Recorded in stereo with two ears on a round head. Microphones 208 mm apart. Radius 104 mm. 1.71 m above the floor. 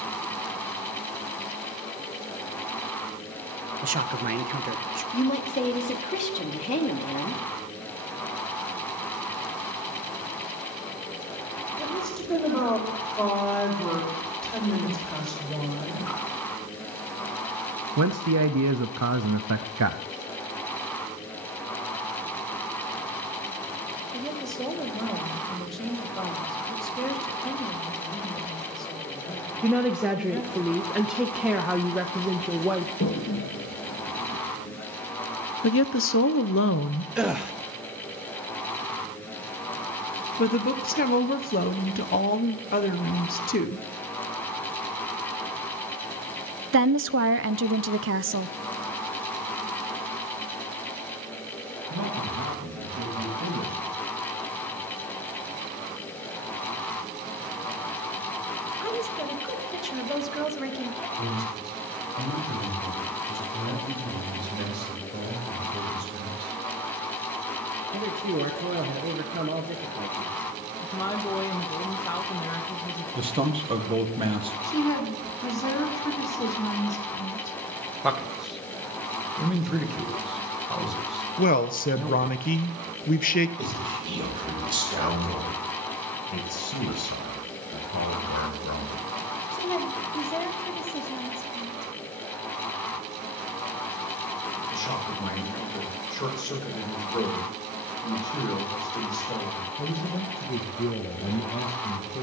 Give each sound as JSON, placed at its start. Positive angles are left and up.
{"t": 3.8, "sound": "a man speaking", "side_deg": -35, "distance_m": 1.1}
{"t": 5.1, "sound": "a woman speaking", "side_deg": 30, "distance_m": 2.5}
{"t": 11.8, "sound": "a woman speaking", "side_deg": 5, "distance_m": 5.0}
{"t": 18.0, "sound": "a man speaking", "side_deg": -70, "distance_m": 0.7}
{"t": 24.1, "sound": "a woman speaking", "side_deg": 0, "distance_m": 3.5}
{"t": 29.6, "sound": "a woman speaking", "side_deg": -5, "distance_m": 1.2}
{"t": 33.0, "sound": "a toilet flushing", "side_deg": 55, "distance_m": 1.7}
{"t": 35.6, "sound": "a woman speaking", "side_deg": 60, "distance_m": 0.7}
{"t": 37.1, "sound": "a gasp", "side_deg": -5, "distance_m": 1.0}
{"t": 40.4, "sound": "a woman speaking", "side_deg": 40, "distance_m": 1.0}
{"t": 46.7, "sound": "a woman speaking", "side_deg": -55, "distance_m": 0.6}
{"t": 51.9, "sound": "a man speaking", "side_deg": -65, "distance_m": 3.5}
{"t": 58.8, "sound": "a woman speaking", "side_deg": 0, "distance_m": 2.5}
{"t": 61.2, "sound": "a man speaking", "side_deg": -50, "distance_m": 9.0}
{"t": 67.9, "sound": "a man speaking", "side_deg": -35, "distance_m": 1.6}
{"t": 70.8, "sound": "a woman speaking", "side_deg": 15, "distance_m": 1.3}
{"t": 73.2, "sound": "a man speaking", "side_deg": -25, "distance_m": 1.8}
{"t": 74.6, "sound": "a woman speaking", "side_deg": 15, "distance_m": 4.0}
{"t": 78.0, "sound": "a man speaking", "side_deg": -5, "distance_m": 2.0}
{"t": 81.4, "sound": "a man speaking", "side_deg": 35, "distance_m": 0.8}
{"t": 83.6, "sound": "a man speaking", "side_deg": -20, "distance_m": 8.0}
{"t": 86.3, "sound": "a man speaking", "side_deg": 75, "distance_m": 2.0}
{"t": 89.5, "sound": "a woman speaking", "side_deg": 10, "distance_m": 2.0}
{"t": 94.7, "sound": "a man speaking", "side_deg": 20, "distance_m": 6.0}
{"t": 99.8, "sound": "a man speaking", "side_deg": 25, "distance_m": 2.5}